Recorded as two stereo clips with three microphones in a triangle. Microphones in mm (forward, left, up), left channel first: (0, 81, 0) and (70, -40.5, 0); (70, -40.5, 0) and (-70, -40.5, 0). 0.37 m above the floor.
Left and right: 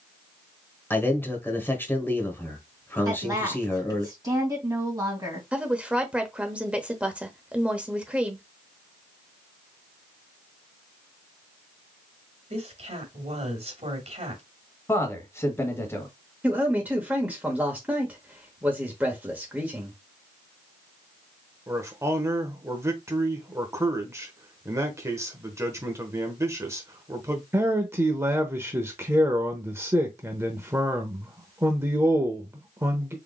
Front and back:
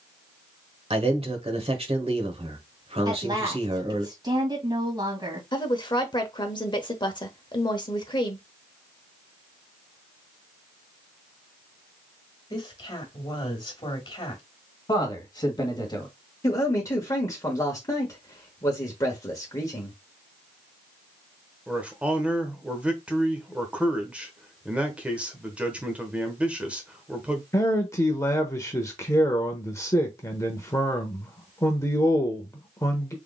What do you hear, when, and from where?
0.9 s a man speaking: 175° right, 1.2 m
3.0 s a woman speaking: 120° right, 2.0 m
5.5 s a woman speaking: 15° left, 0.9 m
12.5 s a woman speaking: 45° right, 2 m
14.9 s a man speaking: 55° left, 1.6 m
16.4 s a man speaking: 5° left, 1.1 m
21.7 s a man speaking: 105° right, 0.9 m
27.5 s a man speaking: 20° right, 0.8 m